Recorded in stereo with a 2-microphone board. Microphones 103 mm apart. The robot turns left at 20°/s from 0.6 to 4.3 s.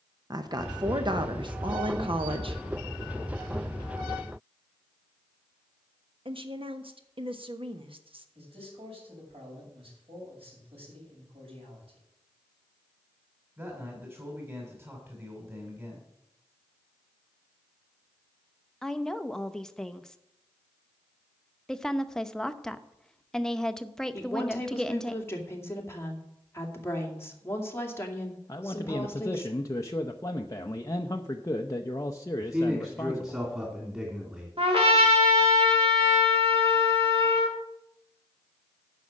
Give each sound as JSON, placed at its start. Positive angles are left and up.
{"t": 0.3, "sound": "a woman speaking", "azimuth_deg": -50, "distance_m": 0.8}
{"t": 6.2, "sound": "a woman speaking", "side_deg": -60, "distance_m": 1.3}
{"t": 8.3, "sound": "a man speaking", "side_deg": -70, "distance_m": 7.0}
{"t": 13.6, "sound": "a man speaking", "side_deg": -25, "distance_m": 3.0}
{"t": 18.8, "sound": "a woman speaking", "side_deg": 5, "distance_m": 0.8}
{"t": 21.7, "sound": "a woman speaking", "side_deg": 5, "distance_m": 0.7}
{"t": 24.1, "sound": "a woman speaking", "side_deg": 25, "distance_m": 2.5}
{"t": 28.5, "sound": "a man speaking", "side_deg": 35, "distance_m": 0.6}
{"t": 32.4, "sound": "a man speaking", "side_deg": -20, "distance_m": 3.0}
{"t": 34.6, "sound": "a trumpet", "side_deg": -70, "distance_m": 2.5}